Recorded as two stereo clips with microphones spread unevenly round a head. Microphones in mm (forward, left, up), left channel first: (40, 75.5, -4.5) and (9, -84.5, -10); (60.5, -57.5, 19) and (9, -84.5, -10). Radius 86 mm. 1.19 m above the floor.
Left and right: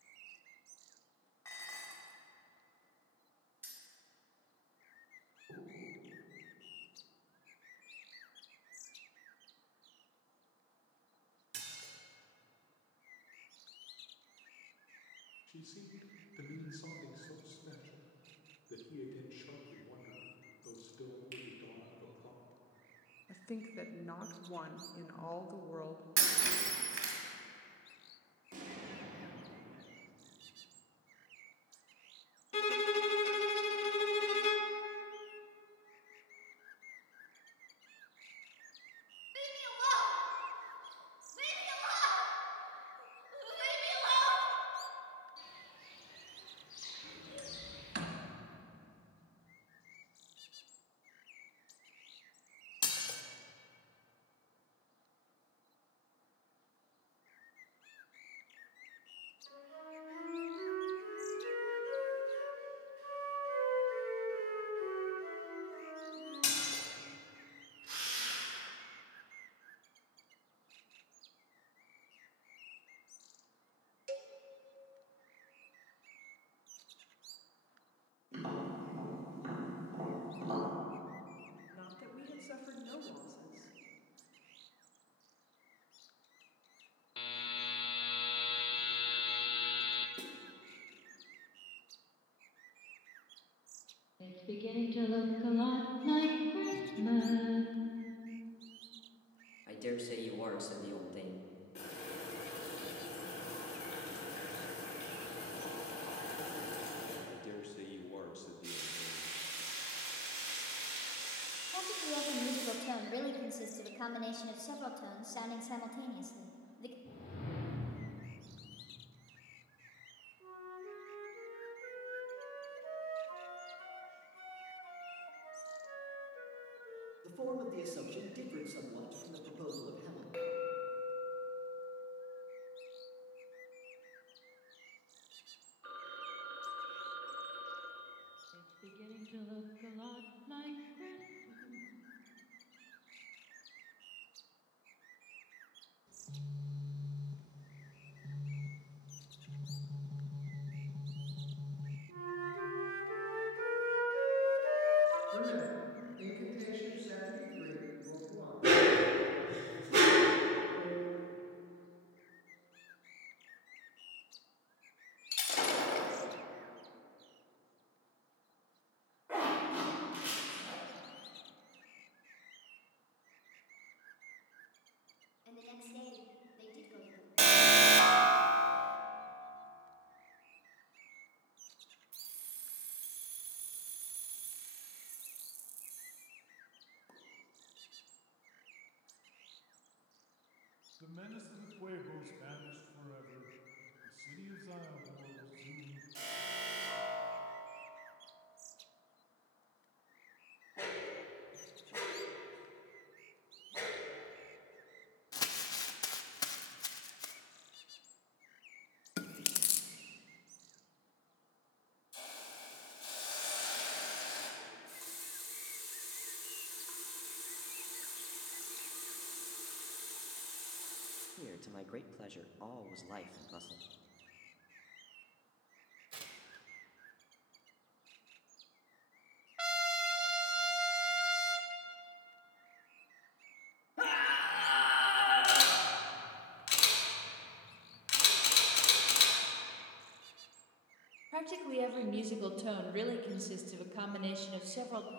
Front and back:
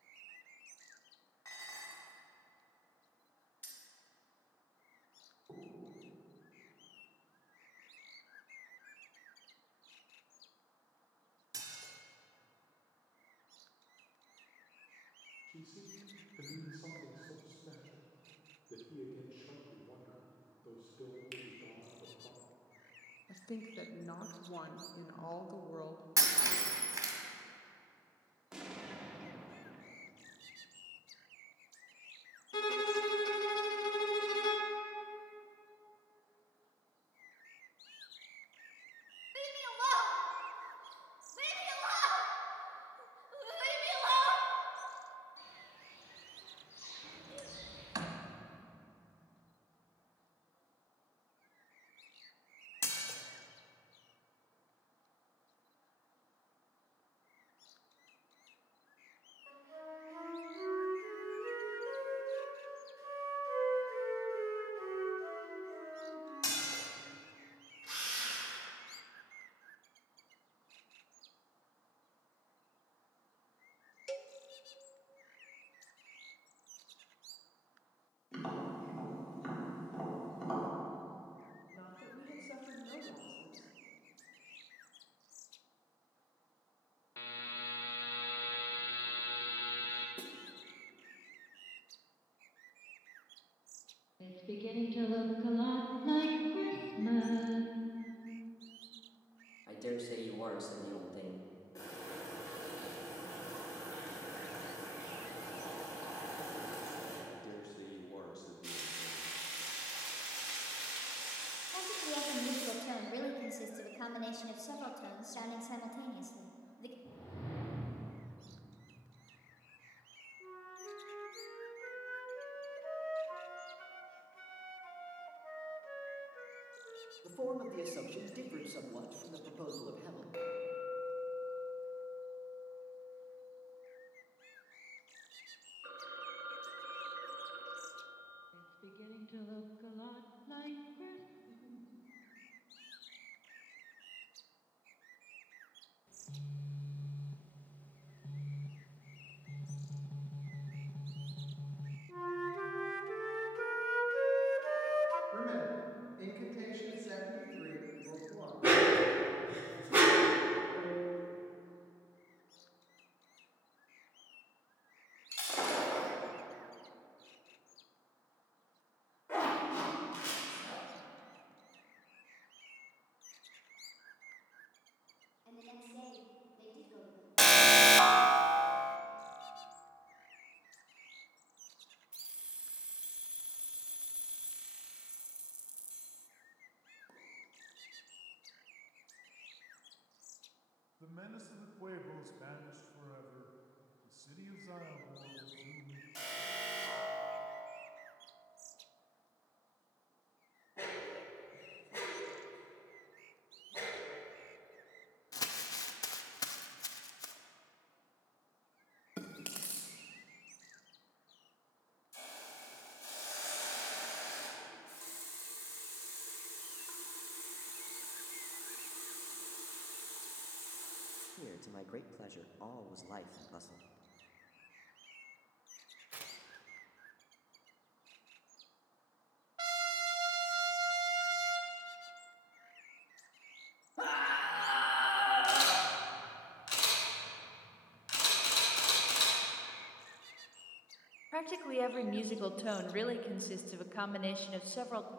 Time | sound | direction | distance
1.4 | dishes clattering | 5° left | 1.9 m
3.6 | keys jangling | 25° right | 2.5 m
5.5 | knocking | 95° right | 3 m
11.5 | dishes clattering | 125° right | 1.9 m
15.5 | a man speaking | 70° left | 1.0 m
21.3 | a finger snap | 60° right | 1.8 m
23.3 | a woman speaking | 5° left | 0.7 m
26.2 | breaking glass | 115° right | 2.5 m
28.5 | an explosion | 60° right | 1.3 m
32.5 | a violin | 25° left | 0.8 m
39.4 | a shout | 105° right | 2 m
45.4 | footsteps | 15° left | 2.5 m
47.0 | a sliding door | 130° right | 1.2 m
52.8 | dishes clattering | 20° left | 0.9 m
59.5 | a flute | 110° right | 3.5 m
66.4 | dishes clattering | 35° left | 1.7 m
67.8 | a drill | 70° right | 4.5 m
74.1 | a cowbell | 70° right | 0.9 m
78.3 | tapping | 55° right | 4 m
81.7 | a woman speaking | 50° left | 1.2 m
87.2 | a buzzer | 85° left | 0.5 m
90.2 | a snare drum | 35° right | 1.2 m
94.2 | singing | 15° left | 1.8 m
99.7 | a man speaking | 40° left | 1.5 m
101.8 | boiling | 30° left | 4.5 m
107.3 | a man speaking | 60° left | 0.6 m
108.6 | frying | 70° right | 4 m
111.7 | a woman speaking | 10° left | 1.3 m
117.0 | a whoosh | 40° left | 2.5 m
120.4 | a flute | 45° right | 1.0 m
127.2 | a man speaking | 85° right | 1.9 m
130.3 | a clink | straight ahead | 3 m
135.8 | a phone ringing | 90° right | 1.3 m
138.5 | singing | 25° right | 0.8 m
141.3 | a giggle | 15° right | 1.4 m
146.1 | a phone buzzing | 35° right | 0.7 m
152.1 | a flute | 70° right | 1.4 m
155.3 | a woman speaking | 105° right | 4.5 m
158.6 | a dog barking | 85° right | 3.5 m
160.8 | a piano | 75° left | 2 m
165.3 | breaking glass | 50° left | 1.9 m
169.3 | a zipper | 20° right | 4 m
175.4 | a woman speaking | 60° left | 1.5 m
177.4 | an alarm | 90° right | 0.9 m
182.1 | keys jangling | 70° right | 0.7 m
187.1 | a pop | 5° left | 1.6 m
191.0 | a man speaking | 155° right | 0.7 m
196.2 | an alarm | 70° right | 4.5 m
200.8 | a dog barking | 5° left | 2.5 m
205.3 | crumpling | 25° left | 0.6 m
209.2 | chewing | 85° left | 0.6 m
212.1 | a hiss | 20° left | 2 m
214.6 | a running tap | 10° right | 3 m
221.4 | a man speaking | 10° right | 0.5 m
226.1 | tearing paper | 150° right | 0.8 m
229.6 | a trumpet | 175° left | 0.6 m
234.0 | a scream | 40° left | 1.6 m
235.4 | a camera shutter | 55° left | 1.8 m
241.3 | a woman speaking | 45° right | 0.8 m